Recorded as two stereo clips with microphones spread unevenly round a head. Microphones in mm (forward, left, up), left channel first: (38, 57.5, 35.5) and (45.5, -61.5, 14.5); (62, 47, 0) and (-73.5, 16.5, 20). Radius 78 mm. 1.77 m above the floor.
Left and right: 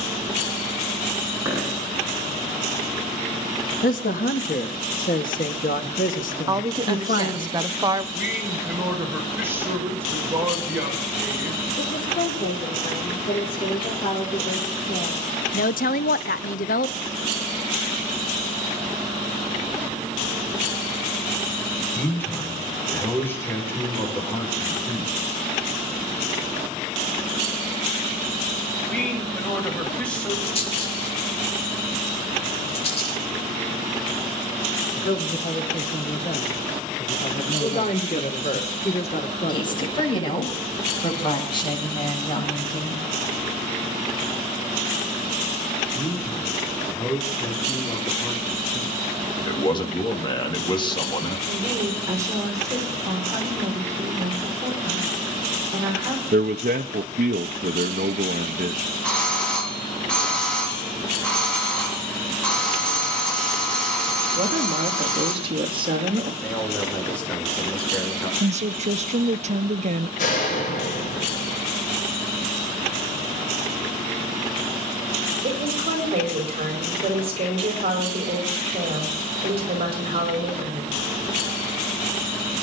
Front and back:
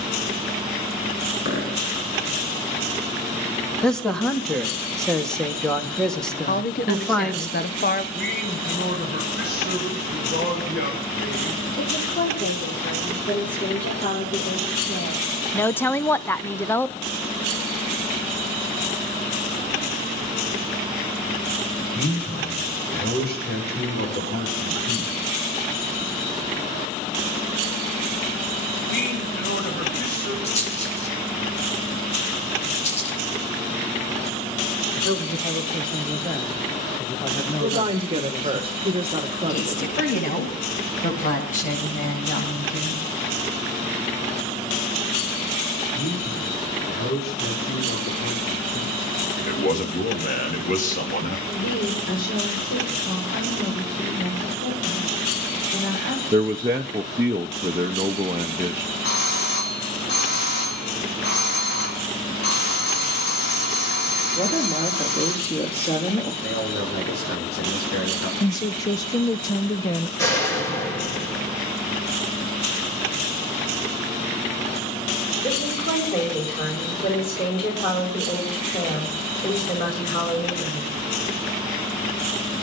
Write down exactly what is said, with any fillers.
This is the hunter, says Saint John Chrysostom, All we can who finds that a far queen, in order her fish servant to guard the outer cave. It was quite dangerous, but its danger followed the ancient snail. No telling what that may develop. Meantime, hellish tattooing of the heart continues. Queen, in order her fish servant. Building the fireplace under a bell, as if I have no We're going to get it first. Peter's got a club. He's skipper, you know, replied the shaggy man, young winking. Meantime, the hellish tattooing of the heart continues. If it wasn't your man, it was someone else. Indeed, I shall insist on crossing over to you once a fortnight. In our house. There was ample field for their noble ambition. What a mark are those two at seven? They all know by this time it's a mysterious couple. And Sir Tristram returned again. It was corn planting time when a stranger followed the old trail into the Monte Carlo neighborhood.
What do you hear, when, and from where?
1.4 s a dropped coin: 20° right, 8 m
3.8 s a man speaking: 100° left, 2.5 m
6.5 s a woman speaking: 30° right, 1.4 m
8.1 s a man speaking: 15° right, 7 m
11.8 s a woman speaking: 50° left, 6 m
15.5 s a woman speaking: 90° left, 0.7 m
21.9 s a man speaking: 20° left, 7.5 m
28.9 s a man speaking: 15° left, 9 m
30.4 s a rattle: 55° left, 5.5 m
34.9 s a man speaking: 70° left, 5.5 m
37.6 s a woman speaking: 145° left, 2 m
39.5 s a woman speaking: 45° left, 8.5 m
46.0 s a man speaking: 25° left, 4.5 m
49.4 s a man speaking: 45° left, 3.5 m
51.5 s a woman speaking: 20° right, 7 m
56.3 s a man speaking: 110° right, 0.8 m
59.0 s a doorbell: 10° left, 5 m
64.3 s a woman speaking: 40° right, 4 m
66.4 s a man speaking: 15° left, 7.5 m
68.4 s a woman speaking: 55° right, 0.6 m
70.2 s a door slam: 85° left, 5.5 m
75.4 s a woman speaking: 45° right, 7.5 m